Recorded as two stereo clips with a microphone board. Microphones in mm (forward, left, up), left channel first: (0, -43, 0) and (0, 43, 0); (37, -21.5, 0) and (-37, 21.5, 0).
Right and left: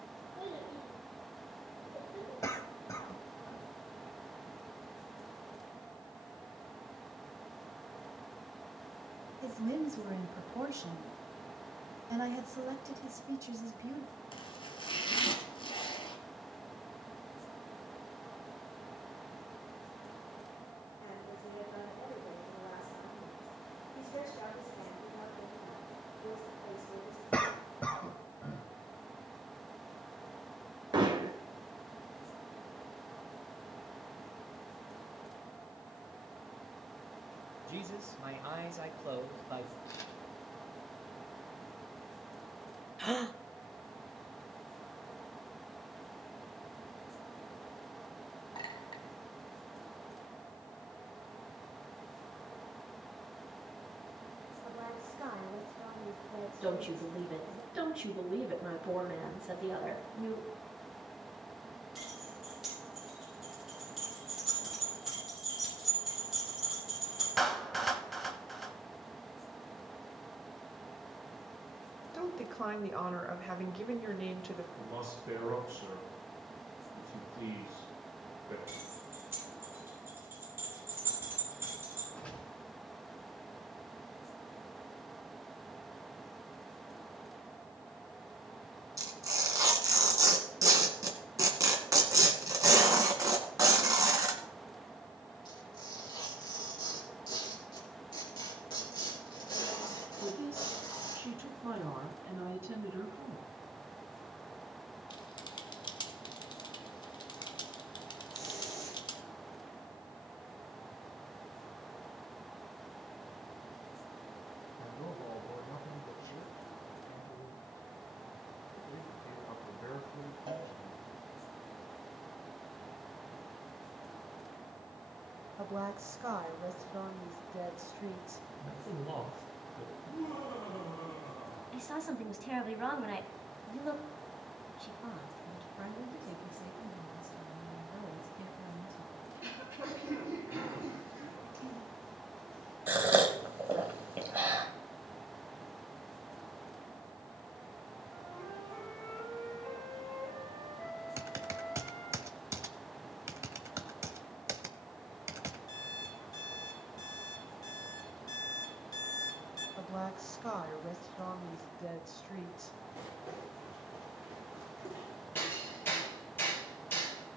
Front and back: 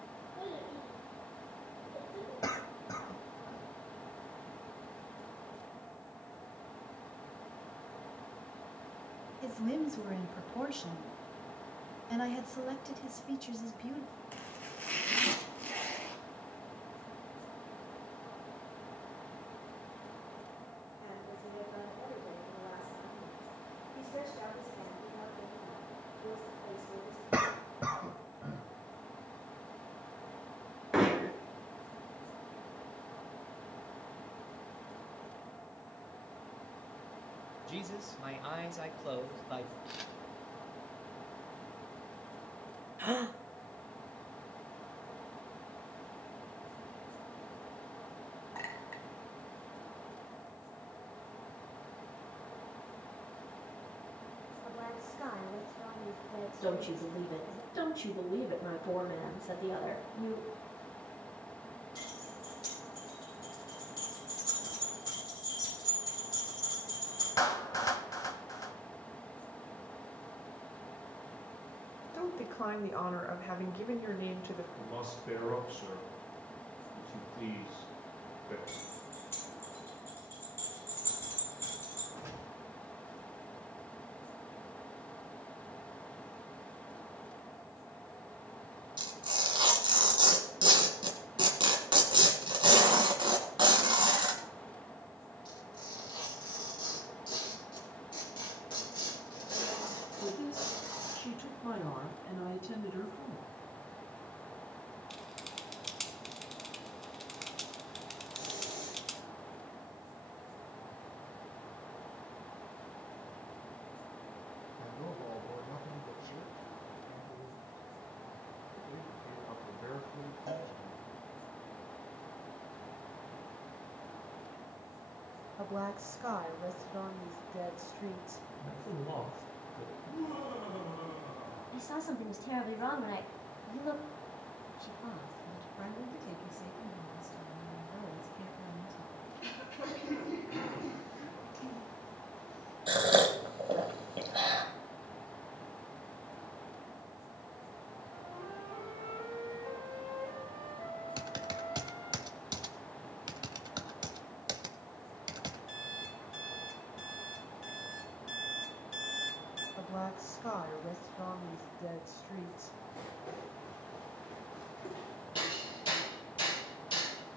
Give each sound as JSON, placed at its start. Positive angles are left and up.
{"t": 0.3, "sound": "a child speaking", "azimuth_deg": 15, "distance_m": 4.0}
{"t": 2.4, "sound": "a cough", "azimuth_deg": -55, "distance_m": 1.4}
{"t": 9.4, "sound": "a woman speaking", "azimuth_deg": 50, "distance_m": 1.5}
{"t": 14.3, "sound": "chopping", "azimuth_deg": -105, "distance_m": 1.3}
{"t": 21.0, "sound": "a woman speaking", "azimuth_deg": -50, "distance_m": 4.5}
{"t": 27.3, "sound": "a cough", "azimuth_deg": -150, "distance_m": 1.1}
{"t": 30.9, "sound": "hammering", "azimuth_deg": 65, "distance_m": 1.8}
{"t": 37.7, "sound": "a man speaking", "azimuth_deg": 65, "distance_m": 1.0}
{"t": 39.9, "sound": "a camera shutter", "azimuth_deg": -130, "distance_m": 1.3}
{"t": 43.0, "sound": "a gasp", "azimuth_deg": -175, "distance_m": 0.6}
{"t": 48.5, "sound": "a clink", "azimuth_deg": -85, "distance_m": 1.4}
{"t": 54.6, "sound": "a woman speaking", "azimuth_deg": 50, "distance_m": 1.2}
{"t": 56.6, "sound": "a woman speaking", "azimuth_deg": 10, "distance_m": 4.5}
{"t": 62.0, "sound": "keys jangling", "azimuth_deg": 5, "distance_m": 6.5}
{"t": 67.4, "sound": "a clap", "azimuth_deg": 0, "distance_m": 1.3}
{"t": 72.1, "sound": "a woman speaking", "azimuth_deg": -5, "distance_m": 1.4}
{"t": 74.8, "sound": "a man speaking", "azimuth_deg": 40, "distance_m": 4.0}
{"t": 78.7, "sound": "keys jangling", "azimuth_deg": 25, "distance_m": 8.0}
{"t": 82.1, "sound": "a whoosh", "azimuth_deg": -160, "distance_m": 2.0}
{"t": 89.0, "sound": "tearing paper", "azimuth_deg": 135, "distance_m": 1.8}
{"t": 95.5, "sound": "tearing paper", "azimuth_deg": -55, "distance_m": 4.0}
{"t": 100.2, "sound": "a woman speaking", "azimuth_deg": 30, "distance_m": 3.0}
{"t": 105.1, "sound": "typing on a keyboard", "azimuth_deg": -120, "distance_m": 0.9}
{"t": 108.3, "sound": "a hiss", "azimuth_deg": 0, "distance_m": 7.0}
{"t": 114.8, "sound": "a man speaking", "azimuth_deg": -50, "distance_m": 2.5}
{"t": 120.5, "sound": "a cowbell", "azimuth_deg": 110, "distance_m": 1.1}
{"t": 125.6, "sound": "a woman speaking", "azimuth_deg": 115, "distance_m": 1.1}
{"t": 128.6, "sound": "a man speaking", "azimuth_deg": 5, "distance_m": 1.9}
{"t": 129.9, "sound": "laughter", "azimuth_deg": -25, "distance_m": 6.5}
{"t": 131.7, "sound": "a woman speaking", "azimuth_deg": 0, "distance_m": 1.6}
{"t": 135.8, "sound": "a woman speaking", "azimuth_deg": 25, "distance_m": 5.0}
{"t": 139.3, "sound": "throat clearing", "azimuth_deg": 25, "distance_m": 6.5}
{"t": 142.9, "sound": "a gasp", "azimuth_deg": 155, "distance_m": 2.5}
{"t": 148.1, "sound": "a flute", "azimuth_deg": -20, "distance_m": 6.0}
{"t": 151.2, "sound": "typing on a keyboard", "azimuth_deg": 140, "distance_m": 0.6}
{"t": 155.7, "sound": "an alarm clock", "azimuth_deg": -125, "distance_m": 2.5}
{"t": 159.8, "sound": "a woman speaking", "azimuth_deg": -10, "distance_m": 1.2}
{"t": 162.9, "sound": "a rattle", "azimuth_deg": 25, "distance_m": 7.0}
{"t": 165.3, "sound": "hammering", "azimuth_deg": -25, "distance_m": 5.0}